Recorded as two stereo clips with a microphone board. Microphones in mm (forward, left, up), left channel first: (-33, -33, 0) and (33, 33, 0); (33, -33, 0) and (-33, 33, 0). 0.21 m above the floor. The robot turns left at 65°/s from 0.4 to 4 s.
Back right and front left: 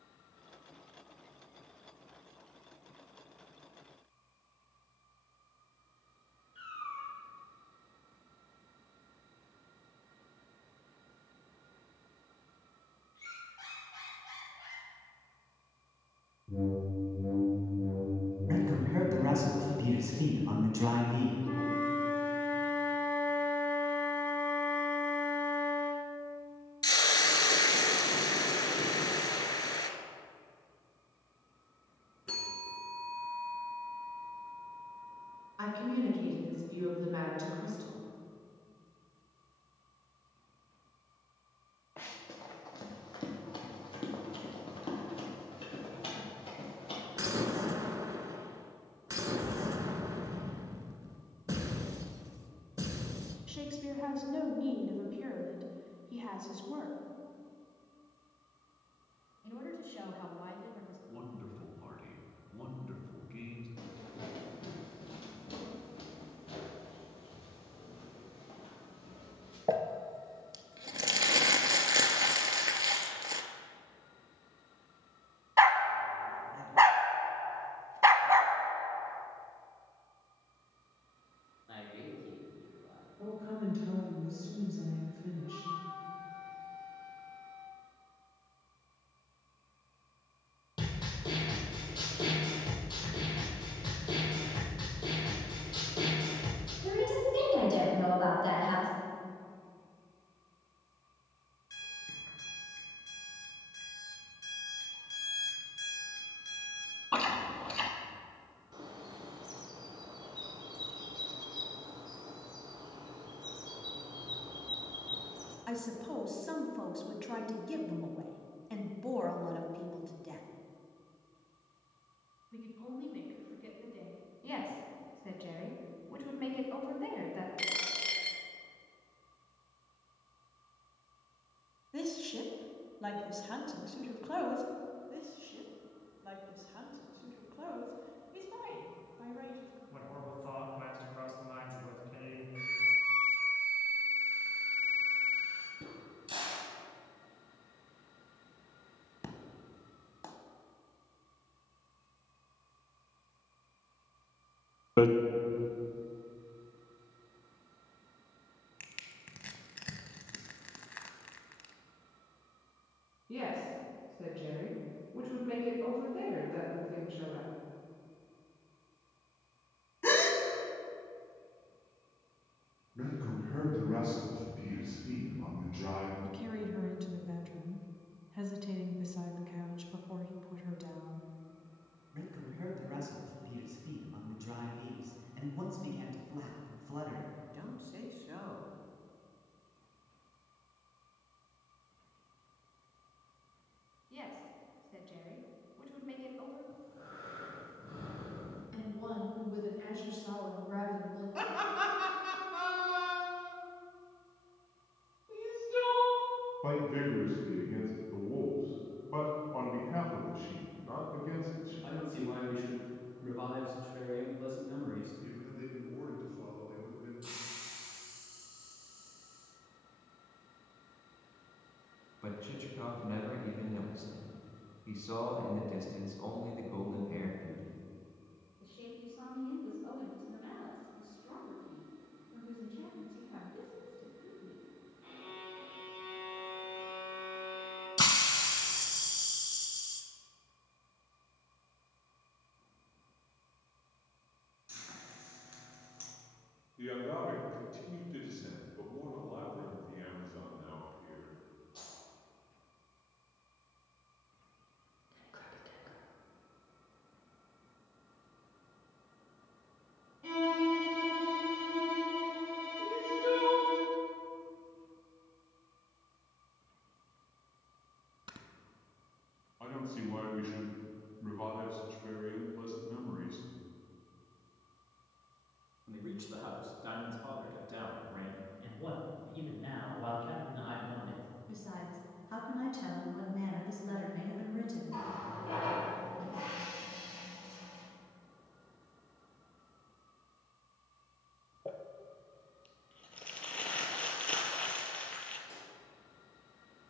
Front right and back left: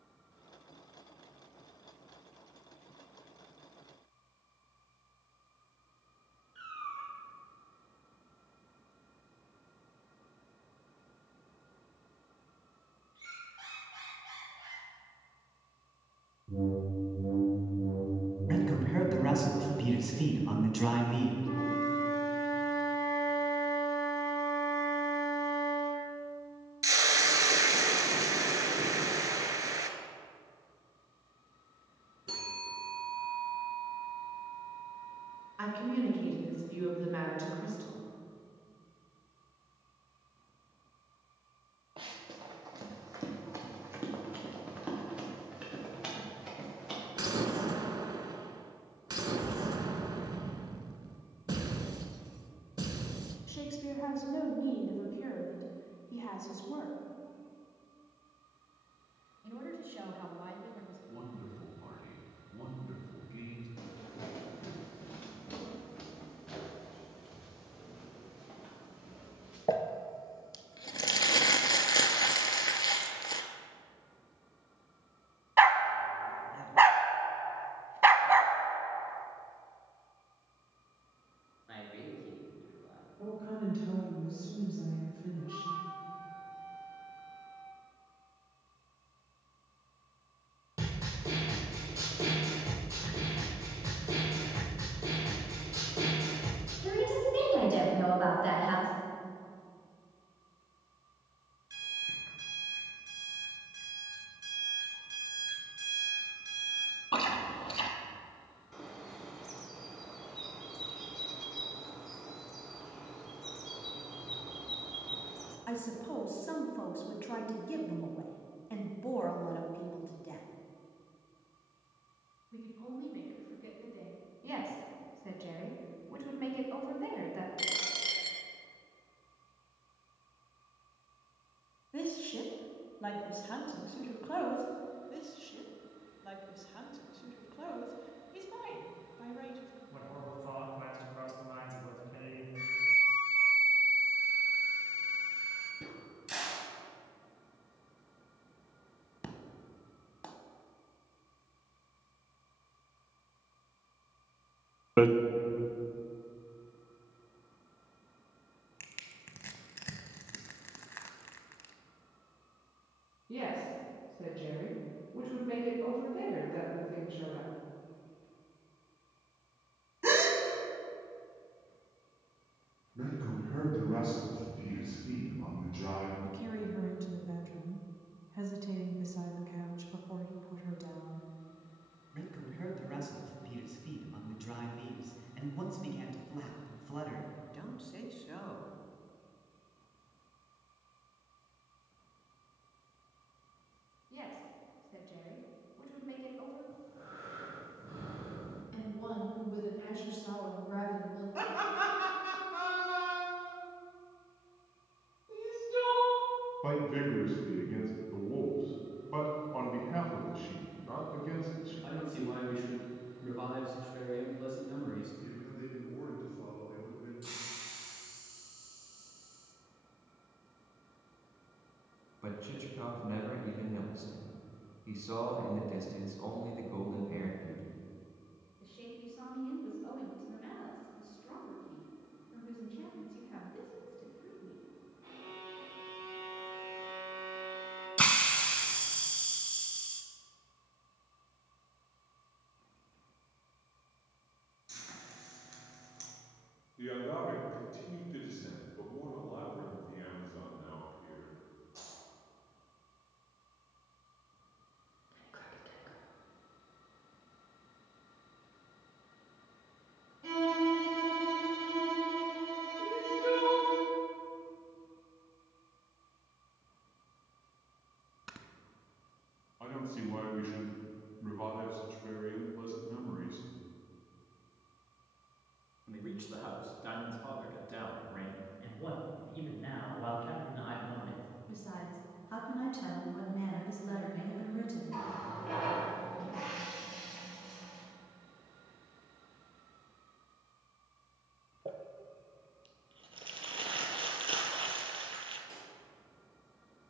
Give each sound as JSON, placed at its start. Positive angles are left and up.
{"t": 6.5, "sound": "a cat meowing", "azimuth_deg": -135, "distance_m": 2.5}
{"t": 13.2, "sound": "a squeak", "azimuth_deg": 175, "distance_m": 2.0}
{"t": 16.5, "sound": "a whoosh", "azimuth_deg": 140, "distance_m": 1.2}
{"t": 18.5, "sound": "a man speaking", "azimuth_deg": 45, "distance_m": 1.8}
{"t": 21.4, "sound": "a flute", "azimuth_deg": -70, "distance_m": 0.7}
{"t": 26.8, "sound": "a hiss", "azimuth_deg": -175, "distance_m": 0.6}
{"t": 32.3, "sound": "a bell", "azimuth_deg": 145, "distance_m": 1.7}
{"t": 35.6, "sound": "a woman speaking", "azimuth_deg": 80, "distance_m": 2.0}
{"t": 42.0, "sound": "running footsteps", "azimuth_deg": 160, "distance_m": 1.4}
{"t": 47.2, "sound": "an explosion", "azimuth_deg": 95, "distance_m": 0.5}
{"t": 53.5, "sound": "a woman speaking", "azimuth_deg": -30, "distance_m": 1.2}
{"t": 59.4, "sound": "a woman speaking", "azimuth_deg": 180, "distance_m": 1.2}
{"t": 61.1, "sound": "a man speaking", "azimuth_deg": 145, "distance_m": 1.6}
{"t": 63.8, "sound": "footsteps", "azimuth_deg": -95, "distance_m": 1.9}
{"t": 69.7, "sound": "crumpling", "azimuth_deg": 0, "distance_m": 0.5}
{"t": 75.6, "sound": "a dog barking", "azimuth_deg": 80, "distance_m": 0.6}
{"t": 81.7, "sound": "a man speaking", "azimuth_deg": -135, "distance_m": 3.0}
{"t": 83.2, "sound": "a woman speaking", "azimuth_deg": 100, "distance_m": 3.0}
{"t": 85.4, "sound": "a flute", "azimuth_deg": -160, "distance_m": 2.5}
{"t": 90.8, "sound": "a snare drum", "azimuth_deg": -170, "distance_m": 2.0}
{"t": 96.8, "sound": "a woman speaking", "azimuth_deg": -155, "distance_m": 2.5}
{"t": 101.7, "sound": "an alarm clock", "azimuth_deg": 180, "distance_m": 1.7}
{"t": 107.1, "sound": "chewing", "azimuth_deg": -60, "distance_m": 0.9}
{"t": 108.7, "sound": "a bird", "azimuth_deg": 40, "distance_m": 1.0}
{"t": 115.7, "sound": "a woman speaking", "azimuth_deg": -55, "distance_m": 1.1}
{"t": 122.5, "sound": "a woman speaking", "azimuth_deg": 160, "distance_m": 2.0}
{"t": 124.4, "sound": "a woman speaking", "azimuth_deg": 170, "distance_m": 1.5}
{"t": 127.6, "sound": "a dropped coin", "azimuth_deg": -60, "distance_m": 0.5}
{"t": 131.9, "sound": "a woman speaking", "azimuth_deg": -50, "distance_m": 1.1}
{"t": 135.1, "sound": "a woman speaking", "azimuth_deg": 50, "distance_m": 1.2}
{"t": 139.9, "sound": "a man speaking", "azimuth_deg": 155, "distance_m": 2.5}
{"t": 142.6, "sound": "a flute", "azimuth_deg": 155, "distance_m": 2.0}
{"t": 145.8, "sound": "a crack", "azimuth_deg": 55, "distance_m": 1.4}
{"t": 149.2, "sound": "an explosion", "azimuth_deg": -105, "distance_m": 0.6}
{"t": 155.0, "sound": "hammering", "azimuth_deg": -155, "distance_m": 0.6}
{"t": 158.8, "sound": "crushing", "azimuth_deg": -80, "distance_m": 0.5}
{"t": 163.3, "sound": "a woman speaking", "azimuth_deg": 130, "distance_m": 1.9}
{"t": 170.0, "sound": "a gasp", "azimuth_deg": 175, "distance_m": 0.8}
{"t": 172.9, "sound": "a man speaking", "azimuth_deg": 145, "distance_m": 3.0}
{"t": 176.2, "sound": "a woman speaking", "azimuth_deg": 125, "distance_m": 1.1}
{"t": 182.1, "sound": "a man speaking", "azimuth_deg": 50, "distance_m": 1.7}
{"t": 187.3, "sound": "a man speaking", "azimuth_deg": 30, "distance_m": 1.1}
{"t": 194.1, "sound": "a woman speaking", "azimuth_deg": 145, "distance_m": 1.8}
{"t": 196.7, "sound": "breathing", "azimuth_deg": 180, "distance_m": 2.5}
{"t": 198.7, "sound": "a woman speaking", "azimuth_deg": -95, "distance_m": 2.5}
{"t": 201.3, "sound": "laughter", "azimuth_deg": 110, "distance_m": 1.3}
{"t": 205.3, "sound": "crying", "azimuth_deg": 160, "distance_m": 1.9}
{"t": 206.6, "sound": "a man speaking", "azimuth_deg": -125, "distance_m": 1.1}
{"t": 211.8, "sound": "a man speaking", "azimuth_deg": -170, "distance_m": 1.5}
{"t": 215.2, "sound": "a man speaking", "azimuth_deg": -95, "distance_m": 3.0}
{"t": 217.2, "sound": "a hiss", "azimuth_deg": 125, "distance_m": 3.0}
{"t": 222.2, "sound": "a man speaking", "azimuth_deg": 175, "distance_m": 1.6}
{"t": 228.6, "sound": "a woman speaking", "azimuth_deg": -125, "distance_m": 3.5}
{"t": 235.0, "sound": "a violin", "azimuth_deg": 110, "distance_m": 1.3}
{"t": 238.0, "sound": "a hiss", "azimuth_deg": -115, "distance_m": 0.7}
{"t": 244.7, "sound": "frying", "azimuth_deg": 105, "distance_m": 2.5}
{"t": 246.8, "sound": "a man speaking", "azimuth_deg": -95, "distance_m": 3.0}
{"t": 251.8, "sound": "a dropped coin", "azimuth_deg": -165, "distance_m": 3.5}
{"t": 255.1, "sound": "whispering", "azimuth_deg": -110, "distance_m": 1.9}
{"t": 260.2, "sound": "a violin", "azimuth_deg": 100, "distance_m": 2.0}
{"t": 262.8, "sound": "crying", "azimuth_deg": -170, "distance_m": 2.5}
{"t": 268.3, "sound": "snoring", "azimuth_deg": 45, "distance_m": 0.6}
{"t": 269.6, "sound": "a man speaking", "azimuth_deg": 175, "distance_m": 1.4}
{"t": 275.9, "sound": "a man speaking", "azimuth_deg": 85, "distance_m": 1.3}
{"t": 278.6, "sound": "a man speaking", "azimuth_deg": -115, "distance_m": 3.0}
{"t": 281.5, "sound": "a woman speaking", "azimuth_deg": -105, "distance_m": 2.5}
{"t": 284.9, "sound": "a running tap", "azimuth_deg": -135, "distance_m": 3.0}
{"t": 291.6, "sound": "crumpling", "azimuth_deg": 150, "distance_m": 0.9}
{"t": 295.5, "sound": "cutlery clinking", "azimuth_deg": 165, "distance_m": 2.5}